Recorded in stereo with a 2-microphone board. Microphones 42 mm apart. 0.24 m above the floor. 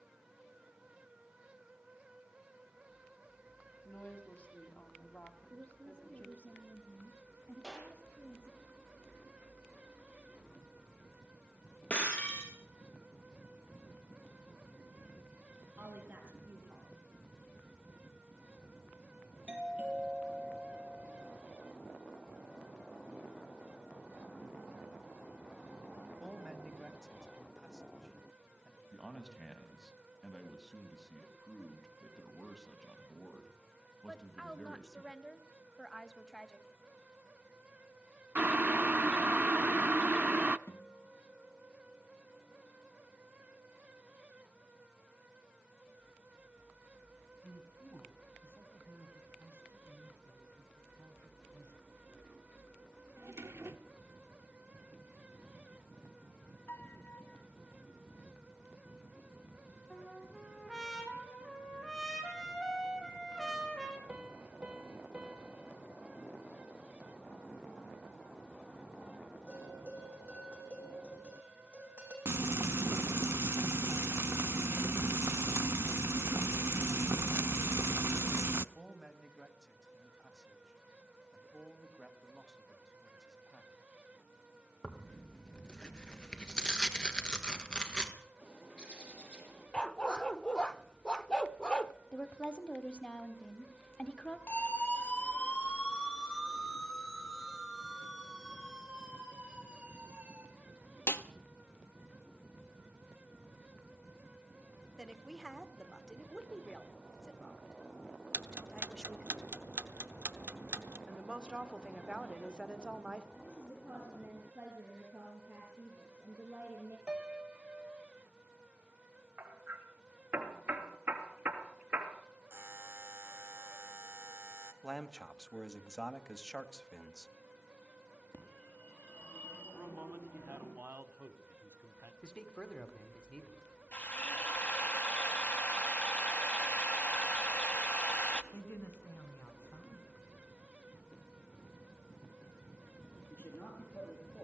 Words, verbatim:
noiselessly on the rock as the all men neglected on passage. The honest hands, and I was soon to see it proved that there were such on board. But I'll not surrender. Her eyes were tragic. There were pleasant odors now and then, and he crossed. Then if we had the mutton, it would be real, said Margaret. Don't I wish we could? And the most awful thing about it is that it's all my... The compliment and pleasure in recalling past evils and delight in it. Lamb chops were as exotic as shark's fins. For a moment he had a wild hope that his companion... To speak further of him, if needed. They do not stay on the outside. You should not be put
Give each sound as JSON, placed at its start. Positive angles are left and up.
{"t": 3.9, "sound": "a woman speaking", "side_deg": 40, "distance_m": 1.8}
{"t": 5.5, "sound": "a woman speaking", "side_deg": -50, "distance_m": 3.5}
{"t": 7.6, "sound": "a clap", "side_deg": 5, "distance_m": 7.5}
{"t": 11.9, "sound": "breaking glass", "side_deg": 35, "distance_m": 7.0}
{"t": 15.8, "sound": "a woman speaking", "side_deg": -50, "distance_m": 7.0}
{"t": 19.5, "sound": "a doorbell", "side_deg": -30, "distance_m": 7.5}
{"t": 26.2, "sound": "a man speaking", "side_deg": 5, "distance_m": 1.9}
{"t": 28.9, "sound": "a man speaking", "side_deg": 0, "distance_m": 2.0}
{"t": 34.1, "sound": "a woman speaking", "side_deg": -5, "distance_m": 1.6}
{"t": 38.4, "sound": "boiling", "side_deg": -35, "distance_m": 0.5}
{"t": 40.7, "sound": "a guitar", "side_deg": 80, "distance_m": 2.5}
{"t": 47.4, "sound": "a man speaking", "side_deg": -80, "distance_m": 5.0}
{"t": 53.2, "sound": "a drawer", "side_deg": -80, "distance_m": 1.2}
{"t": 56.7, "sound": "a piano", "side_deg": 50, "distance_m": 2.0}
{"t": 59.9, "sound": "a trumpet", "side_deg": 5, "distance_m": 4.0}
{"t": 64.1, "sound": "a piano", "side_deg": -30, "distance_m": 2.5}
{"t": 69.5, "sound": "a bell", "side_deg": -30, "distance_m": 10.0}
{"t": 72.2, "sound": "frying", "side_deg": -75, "distance_m": 0.5}
{"t": 78.8, "sound": "a man speaking", "side_deg": -15, "distance_m": 2.0}
{"t": 84.8, "sound": "tearing paper", "side_deg": 20, "distance_m": 1.8}
{"t": 88.4, "sound": "a bird", "side_deg": -25, "distance_m": 7.5}
{"t": 89.7, "sound": "a dog barking", "side_deg": 20, "distance_m": 0.5}
{"t": 92.1, "sound": "a woman speaking", "side_deg": 25, "distance_m": 1.0}
{"t": 94.5, "sound": "a siren", "side_deg": 40, "distance_m": 5.0}
{"t": 101.1, "sound": "a snare drum", "side_deg": 65, "distance_m": 1.0}
{"t": 105.0, "sound": "a woman speaking", "side_deg": -15, "distance_m": 1.0}
{"t": 108.3, "sound": "ticking", "side_deg": -55, "distance_m": 0.8}
{"t": 111.1, "sound": "a woman speaking", "side_deg": -20, "distance_m": 1.0}
{"t": 113.4, "sound": "a woman speaking", "side_deg": -40, "distance_m": 5.5}
{"t": 117.1, "sound": "a piano", "side_deg": -20, "distance_m": 0.7}
{"t": 119.4, "sound": "hammering", "side_deg": -55, "distance_m": 3.0}
{"t": 122.5, "sound": "a buzzer", "side_deg": -70, "distance_m": 1.2}
{"t": 124.8, "sound": "a man speaking", "side_deg": 10, "distance_m": 1.2}
{"t": 128.3, "sound": "a phone ringing", "side_deg": 50, "distance_m": 4.5}
{"t": 129.7, "sound": "a man speaking", "side_deg": -50, "distance_m": 1.4}
{"t": 132.2, "sound": "a man speaking", "side_deg": 25, "distance_m": 1.3}
{"t": 133.9, "sound": "a drill", "side_deg": 40, "distance_m": 1.0}
{"t": 138.5, "sound": "a woman speaking", "side_deg": 65, "distance_m": 2.5}
{"t": 143.3, "sound": "a man speaking", "side_deg": 45, "distance_m": 8.0}